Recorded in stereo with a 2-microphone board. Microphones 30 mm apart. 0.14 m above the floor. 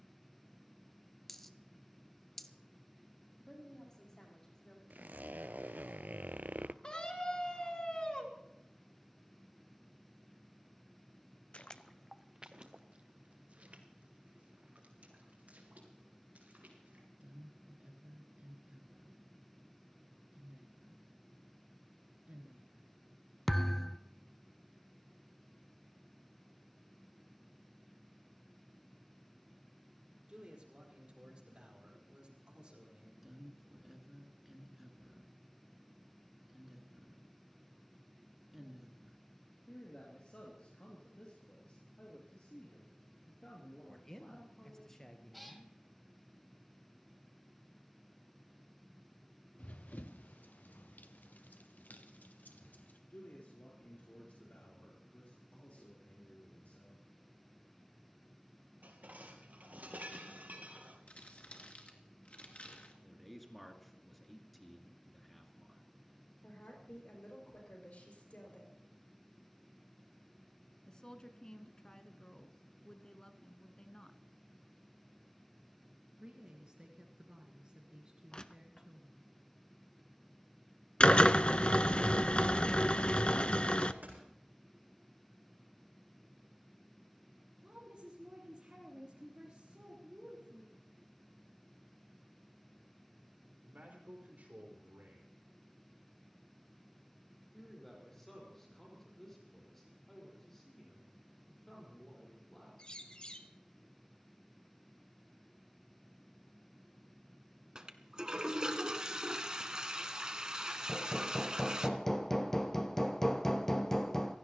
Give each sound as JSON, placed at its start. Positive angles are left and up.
{"t": 1.3, "sound": "a dropped coin", "side_deg": 10, "distance_m": 0.8}
{"t": 3.4, "sound": "a woman speaking", "side_deg": 20, "distance_m": 5.5}
{"t": 4.9, "sound": "a zipper", "side_deg": -75, "distance_m": 0.5}
{"t": 6.8, "sound": "a scream", "side_deg": 35, "distance_m": 1.9}
{"t": 11.5, "sound": "footsteps", "side_deg": 45, "distance_m": 0.7}
{"t": 17.2, "sound": "a woman speaking", "side_deg": -50, "distance_m": 1.8}
{"t": 23.5, "sound": "a thud", "side_deg": 5, "distance_m": 0.6}
{"t": 30.3, "sound": "a man speaking", "side_deg": -35, "distance_m": 5.0}
{"t": 33.2, "sound": "a woman speaking", "side_deg": -5, "distance_m": 2.0}
{"t": 39.7, "sound": "a man speaking", "side_deg": 45, "distance_m": 3.0}
{"t": 43.8, "sound": "a man speaking", "side_deg": 20, "distance_m": 2.0}
{"t": 45.3, "sound": "a cat meowing", "side_deg": 0, "distance_m": 1.4}
{"t": 49.6, "sound": "running footsteps", "side_deg": 50, "distance_m": 0.9}
{"t": 53.1, "sound": "a man speaking", "side_deg": 65, "distance_m": 3.5}
{"t": 58.8, "sound": "dishes clattering", "side_deg": -70, "distance_m": 2.5}
{"t": 61.1, "sound": "crumpling", "side_deg": 50, "distance_m": 2.5}
{"t": 63.0, "sound": "a man speaking", "side_deg": 5, "distance_m": 2.5}
{"t": 66.4, "sound": "a woman speaking", "side_deg": 55, "distance_m": 5.5}
{"t": 70.9, "sound": "a woman speaking", "side_deg": 25, "distance_m": 1.2}
{"t": 76.2, "sound": "a woman speaking", "side_deg": -30, "distance_m": 1.9}
{"t": 78.3, "sound": "crushing", "side_deg": 30, "distance_m": 0.6}
{"t": 81.0, "sound": "a drill", "side_deg": 40, "distance_m": 0.6}
{"t": 84.0, "sound": "a door slam", "side_deg": -70, "distance_m": 7.0}
{"t": 87.6, "sound": "a woman speaking", "side_deg": -35, "distance_m": 3.0}
{"t": 93.6, "sound": "a man speaking", "side_deg": -70, "distance_m": 4.5}
{"t": 97.5, "sound": "a man speaking", "side_deg": 15, "distance_m": 5.0}
{"t": 102.8, "sound": "a bird", "side_deg": 35, "distance_m": 1.1}
{"t": 107.8, "sound": "a toilet flushing", "side_deg": -25, "distance_m": 1.0}
{"t": 110.9, "sound": "hammering", "side_deg": 15, "distance_m": 1.0}